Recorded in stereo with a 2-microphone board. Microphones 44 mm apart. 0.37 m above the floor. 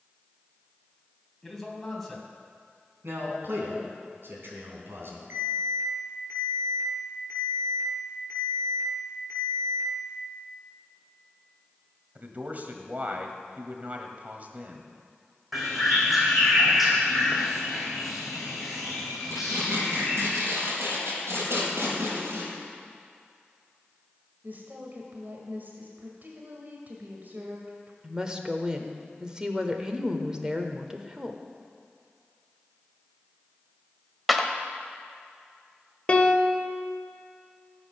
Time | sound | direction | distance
1.4 | a man speaking | 5° left (ahead or behind) | 3 m
3.0 | a man speaking | 60° right (ahead or behind) | 3.5 m
5.3 | an alarm | 80° right | 6 m
12.2 | a man speaking | 40° right (ahead or behind) | 1.7 m
15.5 | a bird | 5° right (ahead or behind) | 4 m
19.3 | tearing paper | 85° right | 5.5 m
24.4 | a woman speaking | 50° right (ahead or behind) | 1.8 m
28.0 | a woman speaking | 20° right (ahead or behind) | 1.1 m
34.3 | a clap | centre (ahead or behind) | 1.1 m
36.1 | a piano | 30° left (ahead or behind) | 0.9 m